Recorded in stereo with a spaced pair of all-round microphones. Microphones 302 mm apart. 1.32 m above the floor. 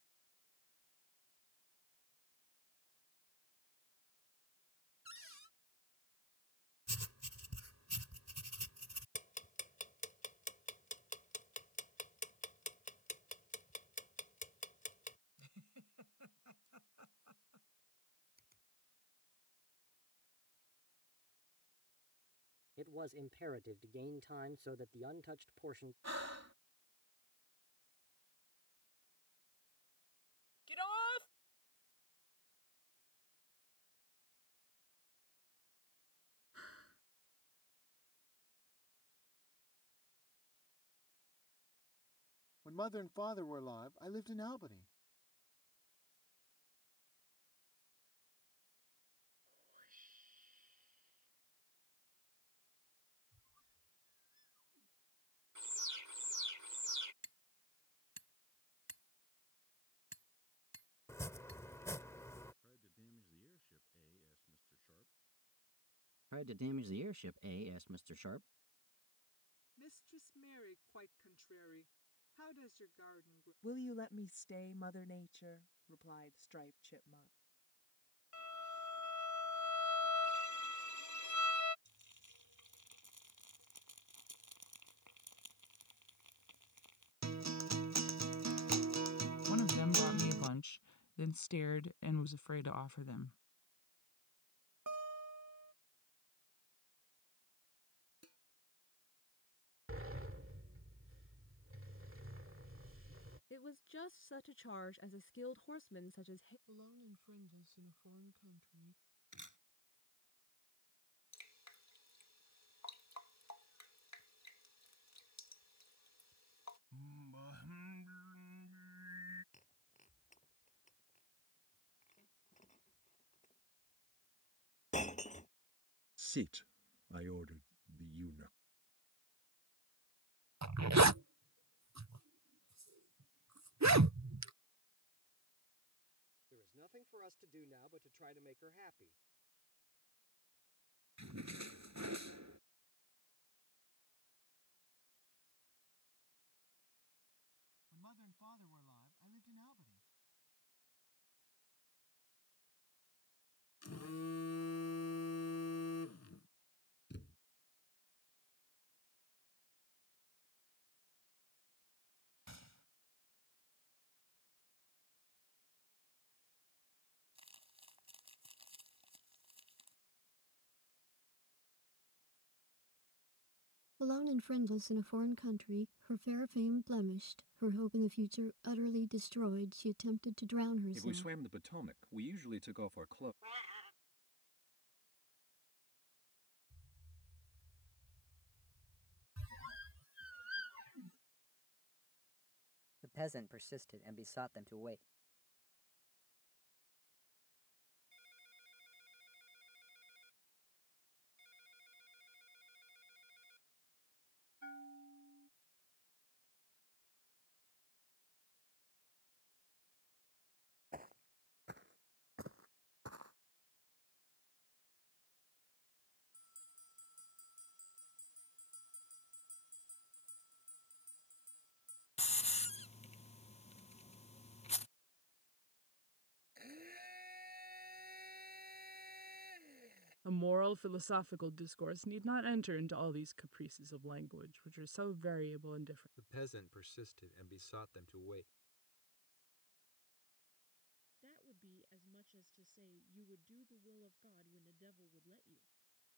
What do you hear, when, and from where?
5.0 s a cupboard door: 45° left (ahead or behind)
6.9 s writing: 55° right (ahead or behind)
9.2 s ticking: 25° left (ahead or behind)
15.4 s a giggle: 70° right (ahead or behind)
18.4 s a finger snap: 30° right (ahead or behind)
22.8 s a man speaking: 35° right (ahead or behind)
26.0 s breathing: 55° right (ahead or behind)
30.7 s a shout: 15° left (ahead or behind)
36.5 s breathing: 50° right (ahead or behind)
42.6 s a man speaking: 15° left (ahead or behind)
49.5 s a whoosh: 30° right (ahead or behind)
53.3 s a squeak: 65° right (ahead or behind)
55.5 s an alarm: 80° right
57.2 s hammering: 45° right (ahead or behind)
61.1 s chopping: 10° left (ahead or behind)
62.6 s a man speaking: centre (ahead or behind)
66.3 s a man speaking: 65° right (ahead or behind)
69.8 s a woman speaking: 55° left (ahead or behind)
73.6 s a woman speaking: 40° left (ahead or behind)
78.3 s a violin: 70° left (ahead or behind)
81.8 s frying: 85° right
87.2 s a guitar: 60° right (ahead or behind)
89.5 s a woman speaking: 70° left (ahead or behind)
94.9 s a guitar: 85° right
98.2 s dishes clattering: 55° right (ahead or behind)
99.9 s a sliding door: 45° right (ahead or behind)
103.5 s a woman speaking: 40° left (ahead or behind)
106.7 s a woman speaking: 75° right (ahead or behind)
109.3 s a camera shutter: 85° right
111.3 s dripping: 60° left (ahead or behind)
116.9 s singing: 60° right (ahead or behind)
119.5 s breaking glass: 25° left (ahead or behind)
126.2 s a man speaking: 40° right (ahead or behind)
130.6 s a zipper: 60° right (ahead or behind)
136.5 s a man speaking: 30° right (ahead or behind)
141.2 s a splash: 65° right (ahead or behind)
147.9 s a man speaking: 85° right
153.8 s a phone buzzing: 55° left (ahead or behind)
157.1 s a thud: 35° left (ahead or behind)
162.5 s a gunshot: 65° right (ahead or behind)
167.3 s crumpling: 20° right (ahead or behind)
174.0 s a woman speaking: 60° right (ahead or behind)
180.9 s a man speaking: 35° right (ahead or behind)
183.4 s a cat meowing: 20° right (ahead or behind)
186.7 s an explosion: 85° right
189.4 s a squeak: 60° right (ahead or behind)
193.0 s a man speaking: 10° right (ahead or behind)
198.1 s a ringtone: 70° right (ahead or behind)
204.6 s a bell: 70° right (ahead or behind)
210.9 s footsteps: 30° right (ahead or behind); by 213.4 s 55° right (ahead or behind)
216.3 s a bell: 75° right (ahead or behind)
222.2 s a hiss: 20° left (ahead or behind)
226.6 s a blender: 30° right (ahead or behind)
230.2 s a woman speaking: 50° right (ahead or behind)
236.2 s a man speaking: 65° left (ahead or behind)
241.2 s a woman speaking: 25° right (ahead or behind)